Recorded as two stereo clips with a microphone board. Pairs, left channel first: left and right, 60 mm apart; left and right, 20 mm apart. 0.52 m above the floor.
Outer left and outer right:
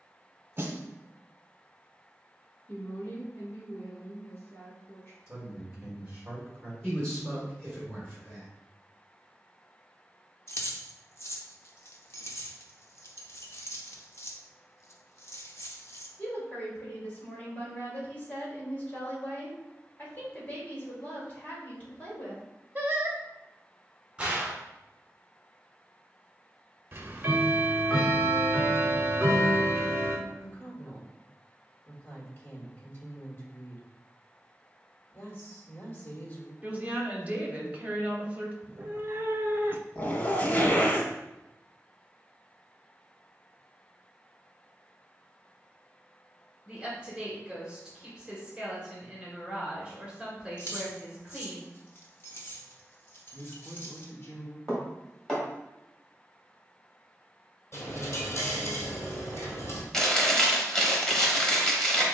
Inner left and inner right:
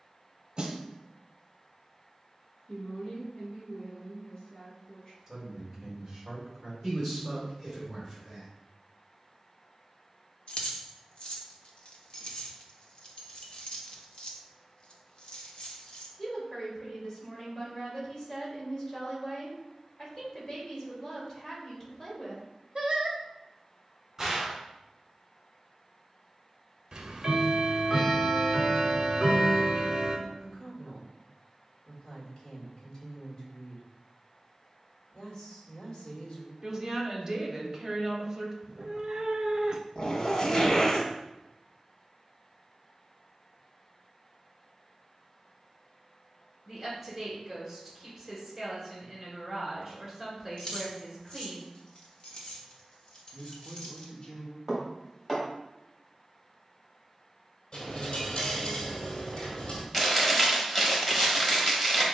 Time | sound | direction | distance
0.6 | a snare drum | 40° right (ahead or behind) | 0.8 m
2.7 | a woman speaking | 25° left (ahead or behind) | 1.5 m
5.3 | a man speaking | 15° right (ahead or behind) | 1.3 m
6.8 | a man speaking | 10° left (ahead or behind) | 2 m
10.5 | keys jangling | 50° left (ahead or behind) | 0.7 m
16.2 | a woman speaking | 25° left (ahead or behind) | 2.0 m
22.8 | singing | 30° right (ahead or behind) | 0.9 m
24.2 | a gunshot | 20° right (ahead or behind) | 1.5 m
26.9 | ticking | 35° right (ahead or behind) | 0.7 m
30.3 | a woman speaking | 40° left (ahead or behind) | 1.4 m
36.6 | a woman speaking | 25° right (ahead or behind) | 1.0 m
38.6 | a cat meowing | 40° right (ahead or behind) | 0.5 m
40.0 | a zipper | 30° left (ahead or behind) | 0.8 m
46.7 | a woman speaking | 10° right (ahead or behind) | 2 m
50.6 | keys jangling | 45° left (ahead or behind) | 1.0 m
53.3 | a man speaking | 40° left (ahead or behind) | 0.9 m
54.7 | dishes clattering | 10° left (ahead or behind) | 1.7 m
57.7 | a dropped coin | 40° left (ahead or behind) | 1.5 m
59.9 | chewing | 10° left (ahead or behind) | 1.0 m